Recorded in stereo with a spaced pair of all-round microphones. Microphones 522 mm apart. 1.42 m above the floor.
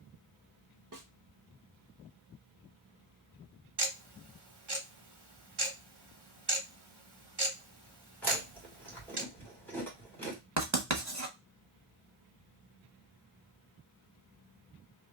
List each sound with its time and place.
0.9 s a snare drum: 40° right (ahead or behind), 0.8 m
3.8 s ticking: 50° right (ahead or behind), 0.9 m
8.2 s chewing: 5° left (ahead or behind), 1.6 m
10.6 s writing: 30° right (ahead or behind), 0.9 m